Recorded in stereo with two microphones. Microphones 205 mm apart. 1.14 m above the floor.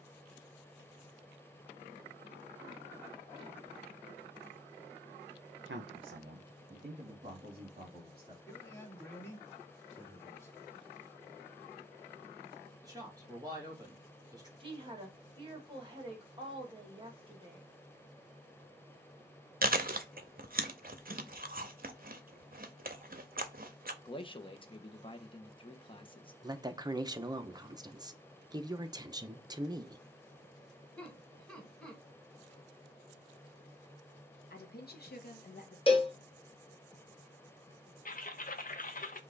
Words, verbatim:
Counting someone. You think of the bubbles and bubbles of stuff. Here I am, Granny. The shops were wide open. She had a fearful headache all day yesterday. Glacial lakes may be divided into three classes. Let that carnation alone, Constance. Give your attention to me. Add a pinch of sugar and let the...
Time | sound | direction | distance
5.7 | a man speaking | 75° right (ahead or behind) | 0.5 m
8.5 | a man speaking | 15° left (ahead or behind) | 1.7 m
12.8 | a man speaking | 20° right (ahead or behind) | 2.5 m
14.6 | a woman speaking | 25° right (ahead or behind) | 1.5 m
19.6 | chewing | 50° right (ahead or behind) | 0.6 m
24.1 | a man speaking | 25° left (ahead or behind) | 0.8 m
26.4 | a woman speaking | 20° right (ahead or behind) | 0.6 m
31.0 | laughter | 5° left (ahead or behind) | 1.6 m
34.5 | a woman speaking | 55° left (ahead or behind) | 0.7 m
35.9 | a cowbell | 30° left (ahead or behind) | 0.6 m
38.0 | typing on a keyboard | 45° left (ahead or behind) | 0.5 m